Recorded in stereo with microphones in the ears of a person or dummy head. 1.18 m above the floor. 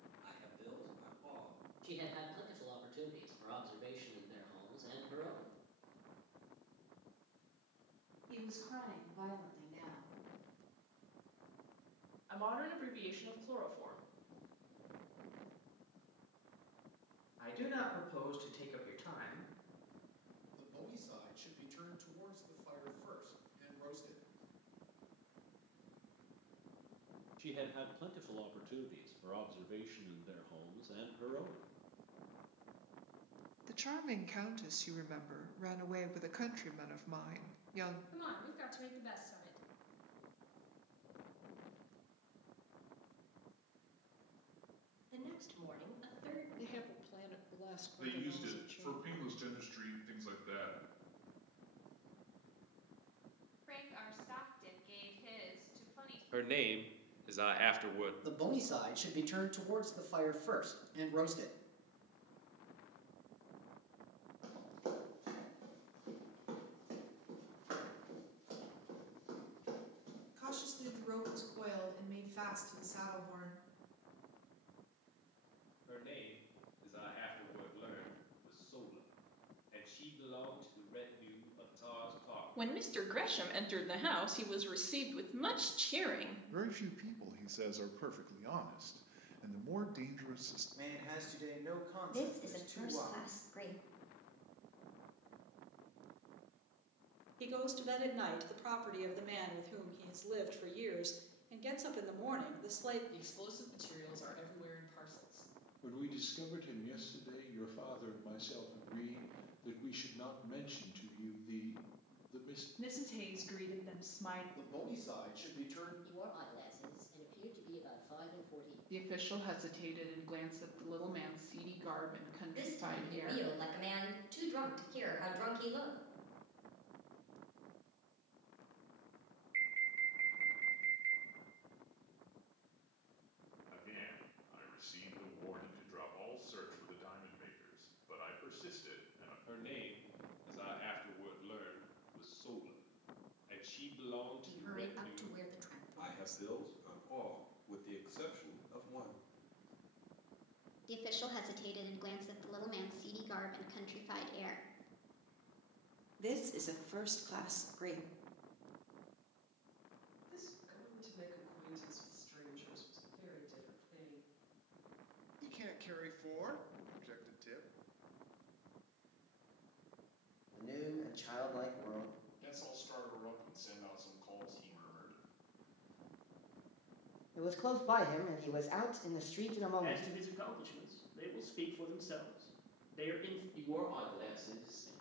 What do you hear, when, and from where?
0.2 s a man speaking: 45° right (ahead or behind), 4 m
1.8 s a man speaking: 60° right (ahead or behind), 1.6 m
8.3 s a woman speaking: 80° right, 1.8 m
12.3 s a woman speaking: 80° right, 3.5 m
17.4 s a man speaking: 75° left (ahead or behind), 2 m
20.6 s a man speaking: 75° right (ahead or behind), 3 m
27.4 s a man speaking: 55° right (ahead or behind), 0.6 m
33.7 s a woman speaking: 50° right (ahead or behind), 0.6 m
38.1 s a woman speaking: 55° left (ahead or behind), 1.5 m
45.1 s a woman speaking: 75° right (ahead or behind), 2.0 m
46.6 s a woman speaking: 35° left (ahead or behind), 0.6 m
48.0 s a man speaking: 80° right, 3.5 m
53.7 s a woman speaking: 5° left (ahead or behind), 1.8 m
56.3 s a man speaking: 45° right (ahead or behind), 0.6 m
58.2 s a man speaking: 80° right, 1.2 m
64.4 s running footsteps: 45° right (ahead or behind), 2.5 m; by 71.4 s 55° right (ahead or behind), 7 m
70.4 s a woman speaking: 80° right, 3 m
75.9 s a man speaking: 55° left (ahead or behind), 1.6 m
82.6 s a woman speaking: 5° right (ahead or behind), 1.0 m
86.5 s a man speaking: 55° right (ahead or behind), 0.7 m
90.8 s a man speaking: 25° right (ahead or behind), 1.4 m
92.1 s a woman speaking: 15° left (ahead or behind), 1.5 m
97.4 s a woman speaking: 35° right (ahead or behind), 1.3 m
103.1 s a man speaking: 30° left (ahead or behind), 1.7 m
105.8 s a man speaking: 20° left (ahead or behind), 1.2 m
112.8 s a woman speaking: 10° left (ahead or behind), 1.2 m
114.5 s a man speaking: 20° left (ahead or behind), 2.5 m
116.0 s a woman speaking: 25° left (ahead or behind), 1.1 m
118.9 s a woman speaking: 25° right (ahead or behind), 0.8 m
122.5 s a woman speaking: 60° right (ahead or behind), 3 m
129.5 s an alarm: 20° right (ahead or behind), 0.6 m
133.7 s a man speaking: 15° left (ahead or behind), 1.6 m
139.5 s a man speaking: 35° left (ahead or behind), 1.4 m
144.5 s a woman speaking: 70° right (ahead or behind), 1.2 m
146.0 s a man speaking: 50° left (ahead or behind), 1.4 m
150.9 s a woman speaking: 25° left (ahead or behind), 0.9 m
156.2 s a woman speaking: 35° right (ahead or behind), 0.9 m
160.2 s a woman speaking: 35° right (ahead or behind), 4 m
165.4 s a man speaking: 65° right (ahead or behind), 0.9 m
170.6 s a man speaking: 20° left (ahead or behind), 1.4 m
172.4 s a man speaking: 45° left (ahead or behind), 2.5 m
177.4 s a man speaking: 30° left (ahead or behind), 0.5 m
179.8 s a man speaking: 20° left (ahead or behind), 1.3 m
183.6 s a woman speaking: 10° right (ahead or behind), 2 m